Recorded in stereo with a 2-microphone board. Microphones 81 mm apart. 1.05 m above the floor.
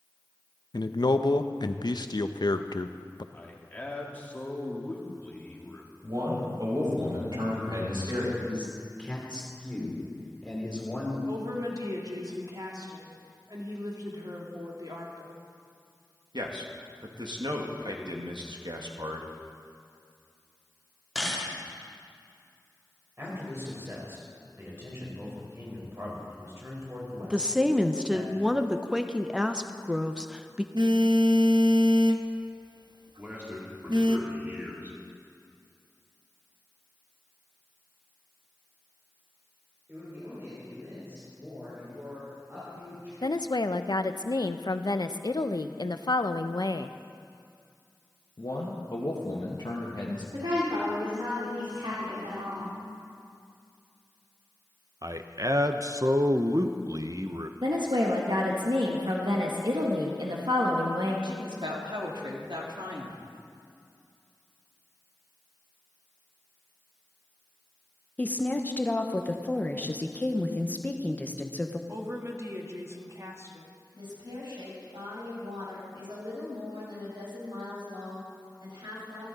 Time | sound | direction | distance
0.7 | a man speaking | 65° left (ahead or behind) | 0.6 m
3.3 | a man speaking | 20° left (ahead or behind) | 2 m
6.0 | a man speaking | 75° right (ahead or behind) | 6 m
8.4 | a man speaking | 10° left (ahead or behind) | 3 m
11.3 | a woman speaking | 55° right (ahead or behind) | 2 m
16.3 | a man speaking | 70° right (ahead or behind) | 1.6 m
21.1 | a camera shutter | 10° left (ahead or behind) | 3.5 m
23.2 | a man speaking | 35° right (ahead or behind) | 4.5 m
27.2 | a woman speaking | 10° right (ahead or behind) | 0.7 m
30.7 | a phone buzzing | 70° right (ahead or behind) | 0.7 m
33.2 | a man speaking | 25° right (ahead or behind) | 3 m
39.9 | a man speaking | 35° right (ahead or behind) | 4.5 m
43.2 | a woman speaking | 60° left (ahead or behind) | 0.5 m
48.4 | a man speaking | 60° left (ahead or behind) | 1.4 m
50.3 | a woman speaking | 80° right | 3 m
55.0 | a man speaking | 50° right (ahead or behind) | 0.6 m
57.6 | a woman speaking | 70° right (ahead or behind) | 1.3 m
61.2 | a woman speaking | 75° right (ahead or behind) | 2 m
68.2 | a woman speaking | 20° left (ahead or behind) | 0.9 m
71.9 | a woman speaking | 40° right (ahead or behind) | 1.4 m
73.9 | a woman speaking | 85° right | 6 m